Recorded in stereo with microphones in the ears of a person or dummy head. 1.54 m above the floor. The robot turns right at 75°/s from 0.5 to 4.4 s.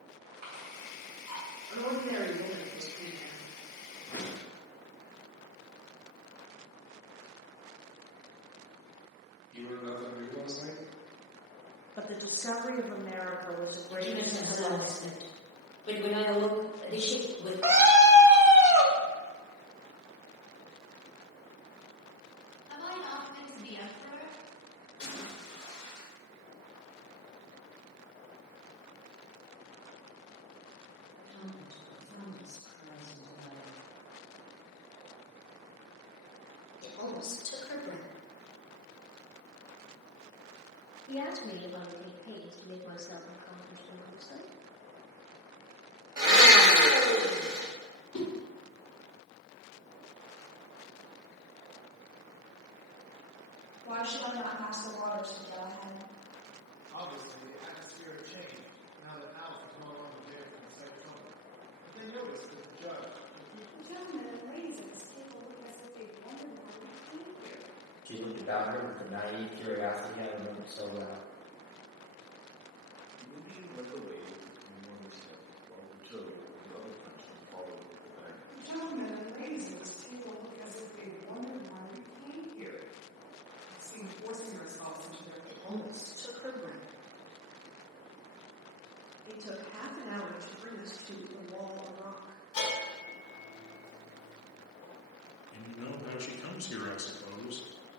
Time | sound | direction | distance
0.3 | chewing | 65° right (ahead or behind) | 1.6 m
1.7 | a woman speaking | 130° right | 0.8 m
4.0 | a whoosh | 25° left (ahead or behind) | 0.7 m
9.5 | a man speaking | 5° left (ahead or behind) | 1.8 m
12.0 | a woman speaking | 5° left (ahead or behind) | 0.7 m
13.9 | a woman speaking | 35° left (ahead or behind) | 1.4 m
17.6 | a scream | 20° right (ahead or behind) | 0.8 m
22.7 | a woman speaking | 60° left (ahead or behind) | 1.3 m
25.0 | a splash | 35° left (ahead or behind) | 1.5 m
31.2 | a woman speaking | 40° left (ahead or behind) | 1.0 m
36.8 | a woman speaking | 75° left (ahead or behind) | 0.8 m
41.1 | a woman speaking | 50° left (ahead or behind) | 1.6 m
46.2 | a blender | 20° right (ahead or behind) | 0.9 m
48.1 | a whoosh | 35° left (ahead or behind) | 1.3 m
53.8 | a woman speaking | 25° left (ahead or behind) | 1.9 m
56.9 | a man speaking | 45° right (ahead or behind) | 1.6 m
63.7 | a woman speaking | 15° left (ahead or behind) | 1.7 m
68.0 | a man speaking | 50° left (ahead or behind) | 0.9 m
73.2 | a man speaking | 5° right (ahead or behind) | 0.6 m
78.5 | a woman speaking | 5° left (ahead or behind) | 1.9 m
85.5 | a woman speaking | 15° right (ahead or behind) | 1.2 m
89.3 | a woman speaking | 20° right (ahead or behind) | 0.6 m
92.5 | a bell | 40° left (ahead or behind) | 0.8 m
95.5 | a man speaking | 75° left (ahead or behind) | 0.6 m